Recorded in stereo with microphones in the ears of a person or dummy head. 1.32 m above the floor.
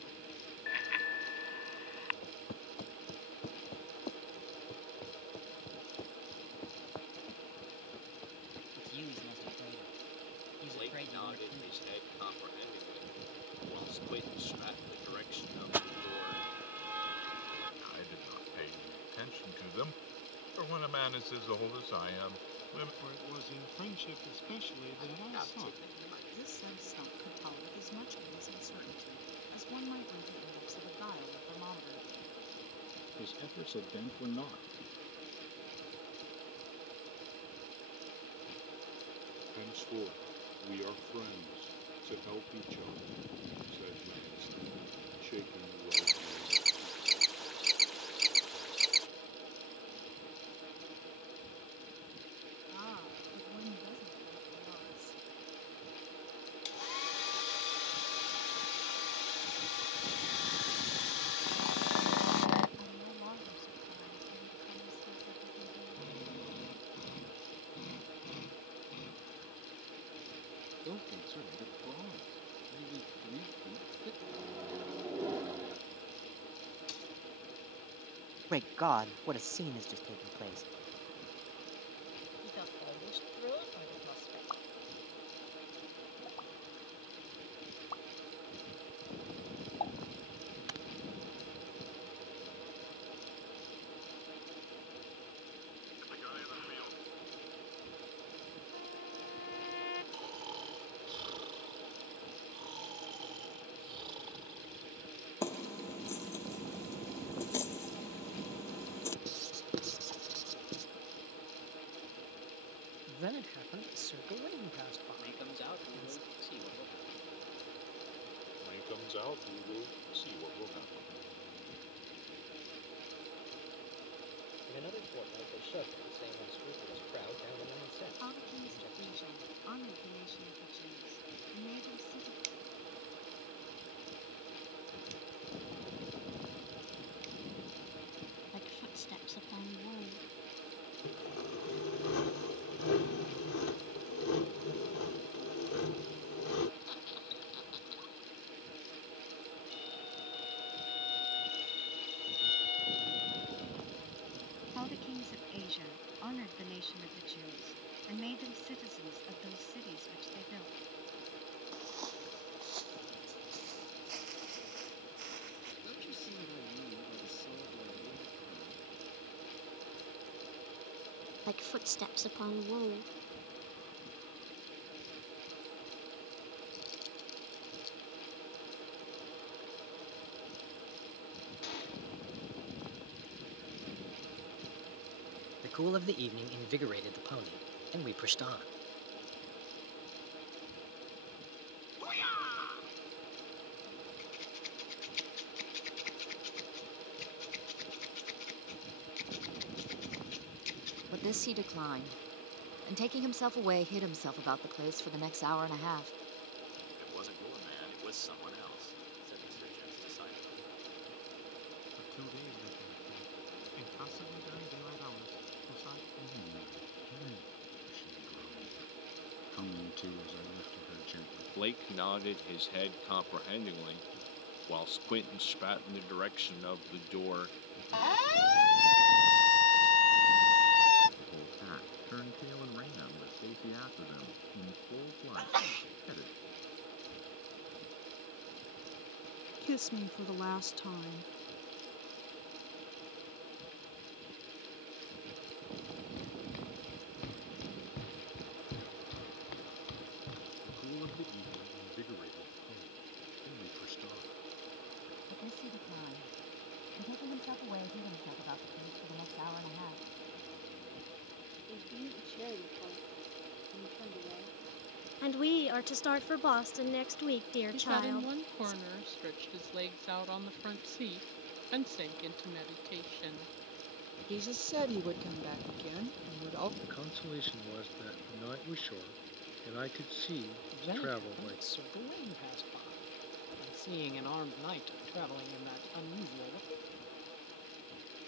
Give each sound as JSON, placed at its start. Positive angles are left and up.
{"t": 0.7, "sound": "a bicycle bell", "side_deg": 75}
{"t": 2.2, "sound": "footsteps", "side_deg": 50}
{"t": 8.8, "sound": "a man speaking", "side_deg": 40}
{"t": 10.7, "sound": "a man speaking", "side_deg": 65}
{"t": 15.7, "sound": "an alarm", "side_deg": -10}
{"t": 17.8, "sound": "a man speaking", "side_deg": 75}
{"t": 23.0, "sound": "a man speaking", "side_deg": 35}
{"t": 25.0, "sound": "a man speaking", "side_deg": 65}
{"t": 26.3, "sound": "a woman speaking", "side_deg": 70}
{"t": 33.2, "sound": "a man speaking", "side_deg": 25}
{"t": 39.5, "sound": "a man speaking", "side_deg": -40}
{"t": 45.9, "sound": "an alarm", "side_deg": 0}
{"t": 52.7, "sound": "a woman speaking", "side_deg": -85}
{"t": 56.6, "sound": "a hair dryer", "side_deg": 55}
{"t": 61.5, "sound": "a zipper", "side_deg": 65}
{"t": 62.8, "sound": "a woman speaking", "side_deg": 70}
{"t": 66.0, "sound": "a drill", "side_deg": 45}
{"t": 70.8, "sound": "a man speaking", "side_deg": -25}
{"t": 74.2, "sound": "a microwave", "side_deg": -15}
{"t": 76.9, "sound": "a splash", "side_deg": 75}
{"t": 78.5, "sound": "a man speaking", "side_deg": -15}
{"t": 82.4, "sound": "a woman speaking", "side_deg": 50}
{"t": 84.5, "sound": "a pop", "side_deg": 25}
{"t": 90.7, "sound": "snoring", "side_deg": -20}
{"t": 96.0, "sound": "a man speaking", "side_deg": 90}
{"t": 98.7, "sound": "a trumpet", "side_deg": 60}
{"t": 100.1, "sound": "snoring", "side_deg": -25}
{"t": 105.4, "sound": "keys jangling", "side_deg": 15}
{"t": 109.2, "sound": "writing", "side_deg": -35}
{"t": 113.1, "sound": "a man speaking", "side_deg": -50}
{"t": 115.2, "sound": "a man speaking", "side_deg": 45}
{"t": 118.6, "sound": "a man speaking", "side_deg": 30}
{"t": 124.7, "sound": "a man speaking", "side_deg": 35}
{"t": 128.2, "sound": "a woman speaking", "side_deg": 90}
{"t": 132.4, "sound": "a finger snap", "side_deg": -45}
{"t": 138.5, "sound": "a woman speaking", "side_deg": 35}
{"t": 141.0, "sound": "sawing", "side_deg": 70}
{"t": 146.8, "sound": "a squeak", "side_deg": 85}
{"t": 149.7, "sound": "a violin", "side_deg": 30}
{"t": 154.8, "sound": "a woman speaking", "side_deg": -5}
{"t": 161.7, "sound": "footsteps", "side_deg": -15}
{"t": 165.8, "sound": "a man speaking", "side_deg": 40}
{"t": 171.5, "sound": "a woman speaking", "side_deg": -80}
{"t": 176.7, "sound": "crumpling", "side_deg": 50}
{"t": 181.6, "sound": "a gunshot", "side_deg": 55}
{"t": 185.6, "sound": "a man speaking", "side_deg": -65}
{"t": 192.0, "sound": "a shout", "side_deg": 10}
{"t": 194.2, "sound": "scissors", "side_deg": 40}
{"t": 201.1, "sound": "a woman speaking", "side_deg": -75}
{"t": 206.9, "sound": "a man speaking", "side_deg": -80}
{"t": 212.0, "sound": "a man speaking", "side_deg": 80}
{"t": 216.2, "sound": "a man speaking", "side_deg": 70}
{"t": 221.6, "sound": "a man speaking", "side_deg": 55}
{"t": 227.9, "sound": "a siren", "side_deg": 70}
{"t": 231.2, "sound": "a man speaking", "side_deg": 80}
{"t": 235.3, "sound": "a sneeze", "side_deg": -85}
{"t": 239.6, "sound": "a woman speaking", "side_deg": 70}
{"t": 246.2, "sound": "running footsteps", "side_deg": 35}
{"t": 250.6, "sound": "a man speaking", "side_deg": 90}
{"t": 255.3, "sound": "a woman speaking", "side_deg": 65}
{"t": 261.7, "sound": "a woman speaking", "side_deg": 5}
{"t": 265.2, "sound": "a woman speaking", "side_deg": 50}
{"t": 267.7, "sound": "a woman speaking", "side_deg": -55}
{"t": 274.3, "sound": "a woman speaking", "side_deg": -30}
{"t": 276.8, "sound": "a man speaking", "side_deg": 5}
{"t": 280.7, "sound": "a man speaking", "side_deg": 55}
{"t": 286.7, "sound": "a cowbell", "side_deg": 45}